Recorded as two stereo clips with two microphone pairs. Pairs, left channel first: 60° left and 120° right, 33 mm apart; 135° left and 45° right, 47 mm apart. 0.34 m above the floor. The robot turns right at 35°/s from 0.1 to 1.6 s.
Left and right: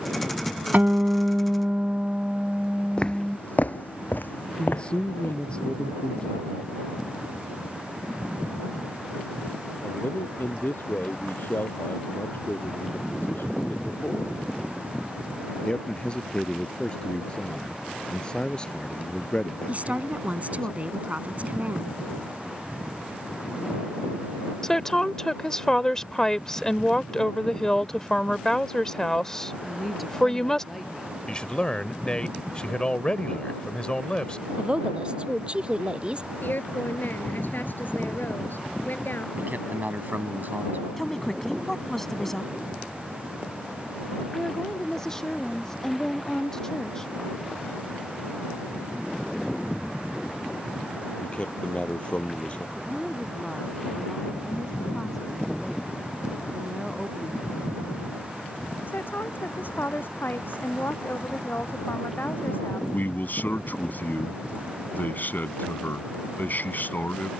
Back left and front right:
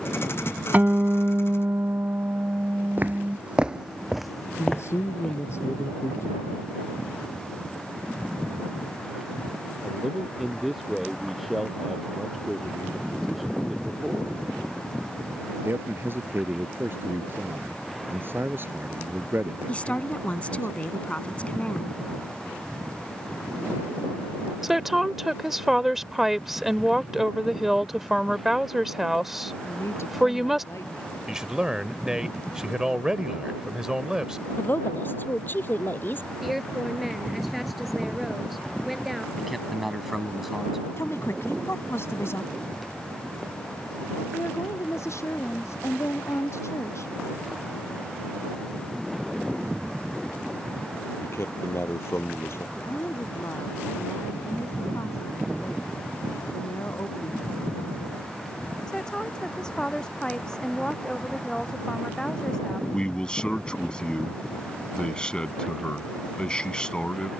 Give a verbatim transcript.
see when it's living creature. And living in this way, we shall have much greater need of physicians than before. After hesitating at first to reply, and Cyrus Harding regretted, he started at once to obey the prophet's command. So Tom took his father's pipes and walked over the hill to Farmer Bowser's house, for you must... You should learn, nay, she had already learned from his own lips. The vocalists, who were chiefly ladies, the earth-born men, as fast as they arose, went down and kept the matter from themselves. Tell me quickly, what was the result? We are going to Missus Sherwin, and then on to church. We kept the matter from themselves. Tom took his father's pipes and walked over the hill to Farmer Bowser's house. We will search with you, they said to her, as she started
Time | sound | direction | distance
0.7 | a guitar | 95° right | ?
3.0 | footsteps | straight ahead | ?
4.6 | a man speaking | 115° left | ?
9.8 | a man speaking | 45° left | ?
15.7 | a man speaking | 5° right | ?
19.7 | a woman speaking | 165° right | ?
24.6 | a woman speaking | 30° left | ?
29.6 | a woman speaking | 150° left | ?
31.3 | a man speaking | 25° left | ?
34.6 | a woman speaking | straight behind | ?
36.4 | a woman speaking | 45° left | ?
39.4 | a man speaking | 130° right | ?
41.0 | a woman speaking | 140° left | ?
44.3 | a woman speaking | 130° left | ?
51.2 | a man speaking | 115° left | ?
52.8 | a woman speaking | 145° left | ?
58.9 | a woman speaking | 60° left | ?
62.9 | a man speaking | 65° left | ?